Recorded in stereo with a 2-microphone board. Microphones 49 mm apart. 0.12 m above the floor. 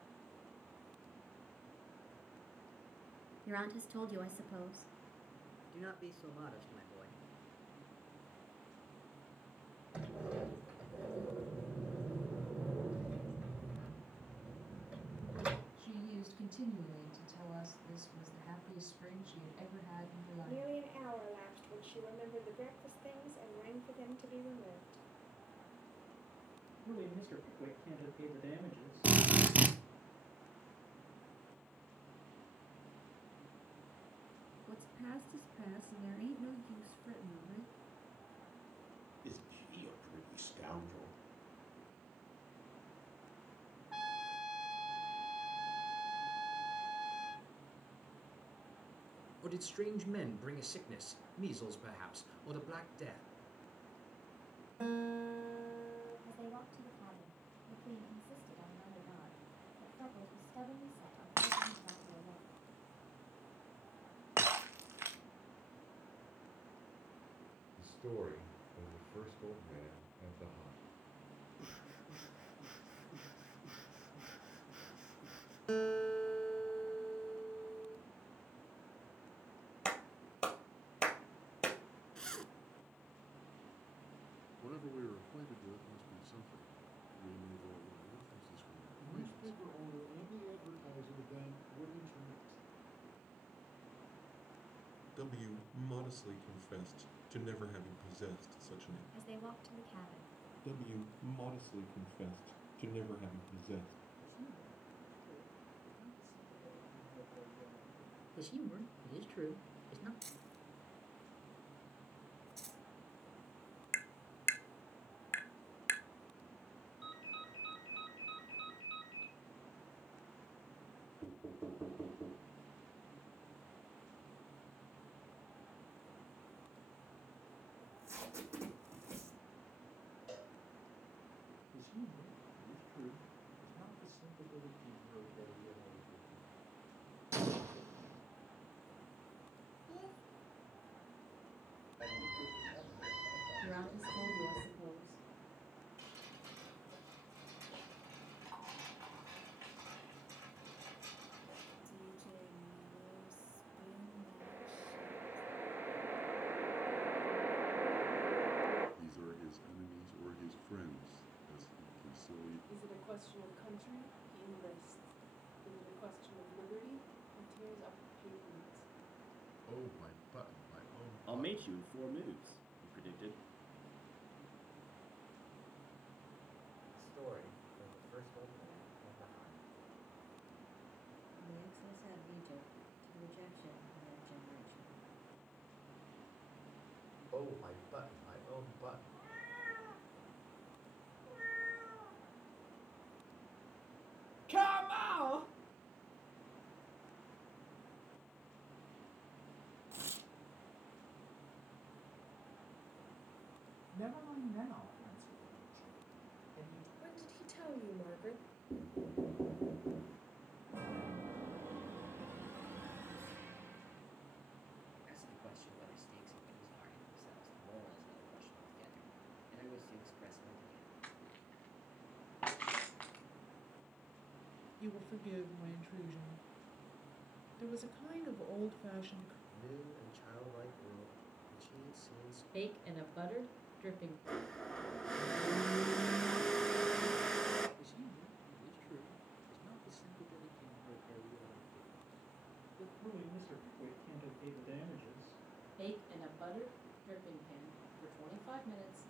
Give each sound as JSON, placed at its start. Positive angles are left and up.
{"t": 3.5, "sound": "a woman speaking", "side_deg": -35, "distance_m": 1.5}
{"t": 5.7, "sound": "a man speaking", "side_deg": -15, "distance_m": 1.3}
{"t": 9.9, "sound": "a sliding door", "side_deg": -25, "distance_m": 6.0}
{"t": 15.8, "sound": "a woman speaking", "side_deg": -25, "distance_m": 6.5}
{"t": 20.5, "sound": "a woman speaking", "side_deg": -30, "distance_m": 2.5}
{"t": 26.9, "sound": "a man speaking", "side_deg": -45, "distance_m": 2.0}
{"t": 29.0, "sound": "a drill", "side_deg": -35, "distance_m": 1.1}
{"t": 34.7, "sound": "a woman speaking", "side_deg": -30, "distance_m": 1.7}
{"t": 39.2, "sound": "a man speaking", "side_deg": -60, "distance_m": 2.5}
{"t": 43.9, "sound": "a trumpet", "side_deg": -10, "distance_m": 0.7}
{"t": 49.4, "sound": "a man speaking", "side_deg": -10, "distance_m": 1.3}
{"t": 54.8, "sound": "a guitar", "side_deg": -20, "distance_m": 5.5}
{"t": 56.2, "sound": "a woman speaking", "side_deg": -35, "distance_m": 5.5}
{"t": 61.4, "sound": "breaking glass", "side_deg": -60, "distance_m": 1.8}
{"t": 67.8, "sound": "a man speaking", "side_deg": -30, "distance_m": 2.5}
{"t": 71.6, "sound": "breathing", "side_deg": -20, "distance_m": 1.6}
{"t": 75.7, "sound": "a guitar", "side_deg": 20, "distance_m": 0.7}
{"t": 79.8, "sound": "a clap", "side_deg": 20, "distance_m": 2.5}
{"t": 82.2, "sound": "a zipper", "side_deg": 15, "distance_m": 0.5}
{"t": 84.6, "sound": "a man speaking", "side_deg": -5, "distance_m": 1.1}
{"t": 89.0, "sound": "a man speaking", "side_deg": -45, "distance_m": 3.0}
{"t": 95.2, "sound": "a man speaking", "side_deg": 5, "distance_m": 1.8}
{"t": 99.1, "sound": "a woman speaking", "side_deg": 5, "distance_m": 1.1}
{"t": 100.6, "sound": "a man speaking", "side_deg": 30, "distance_m": 3.5}
{"t": 104.2, "sound": "a man speaking", "side_deg": -60, "distance_m": 4.0}
{"t": 108.4, "sound": "a man speaking", "side_deg": -15, "distance_m": 1.5}
{"t": 110.2, "sound": "crumpling", "side_deg": 5, "distance_m": 1.2}
{"t": 113.9, "sound": "tapping", "side_deg": 55, "distance_m": 0.6}
{"t": 117.0, "sound": "a ringtone", "side_deg": -5, "distance_m": 1.7}
{"t": 121.2, "sound": "knocking", "side_deg": -20, "distance_m": 1.1}
{"t": 127.8, "sound": "tape being pulled", "side_deg": -70, "distance_m": 5.0}
{"t": 130.3, "sound": "a cowbell", "side_deg": 0, "distance_m": 3.5}
{"t": 131.7, "sound": "a man speaking", "side_deg": -75, "distance_m": 4.0}
{"t": 137.3, "sound": "an explosion", "side_deg": -80, "distance_m": 1.5}
{"t": 139.9, "sound": "a child speaking", "side_deg": 10, "distance_m": 0.8}
{"t": 142.0, "sound": "a scream", "side_deg": -30, "distance_m": 6.0}
{"t": 143.6, "sound": "a woman speaking", "side_deg": -50, "distance_m": 2.0}
{"t": 146.0, "sound": "dripping", "side_deg": -75, "distance_m": 5.5}
{"t": 151.8, "sound": "a woman speaking", "side_deg": -20, "distance_m": 3.5}
{"t": 154.4, "sound": "a whoosh", "side_deg": -50, "distance_m": 1.2}
{"t": 159.0, "sound": "a man speaking", "side_deg": -15, "distance_m": 1.2}
{"t": 162.7, "sound": "a woman speaking", "side_deg": -10, "distance_m": 3.5}
{"t": 169.7, "sound": "a man speaking", "side_deg": 20, "distance_m": 1.2}
{"t": 171.3, "sound": "a man speaking", "side_deg": -35, "distance_m": 1.2}
{"t": 176.9, "sound": "a man speaking", "side_deg": -70, "distance_m": 5.5}
{"t": 181.4, "sound": "a woman speaking", "side_deg": -55, "distance_m": 2.0}
{"t": 187.3, "sound": "a man speaking", "side_deg": -25, "distance_m": 6.0}
{"t": 189.1, "sound": "a cat meowing", "side_deg": -30, "distance_m": 3.0}
{"t": 194.5, "sound": "a shout", "side_deg": -25, "distance_m": 3.0}
{"t": 199.9, "sound": "tearing paper", "side_deg": -60, "distance_m": 0.7}
{"t": 203.9, "sound": "a woman speaking", "side_deg": -70, "distance_m": 4.5}
{"t": 207.0, "sound": "a woman speaking", "side_deg": 15, "distance_m": 2.0}
{"t": 208.7, "sound": "knocking", "side_deg": -5, "distance_m": 2.0}
{"t": 210.7, "sound": "a chime", "side_deg": -60, "distance_m": 1.5}
{"t": 215.1, "sound": "a man speaking", "side_deg": -20, "distance_m": 3.0}
{"t": 221.0, "sound": "crushing", "side_deg": 25, "distance_m": 3.0}
{"t": 224.8, "sound": "a woman speaking", "side_deg": -10, "distance_m": 1.5}
{"t": 229.5, "sound": "a man speaking", "side_deg": 5, "distance_m": 1.6}
{"t": 232.5, "sound": "a woman speaking", "side_deg": -25, "distance_m": 1.9}
{"t": 234.2, "sound": "a blender", "side_deg": 15, "distance_m": 0.8}
{"t": 237.8, "sound": "a man speaking", "side_deg": 0, "distance_m": 1.7}
{"t": 243.0, "sound": "a man speaking", "side_deg": -60, "distance_m": 3.0}
{"t": 245.8, "sound": "a woman speaking", "side_deg": -25, "distance_m": 4.5}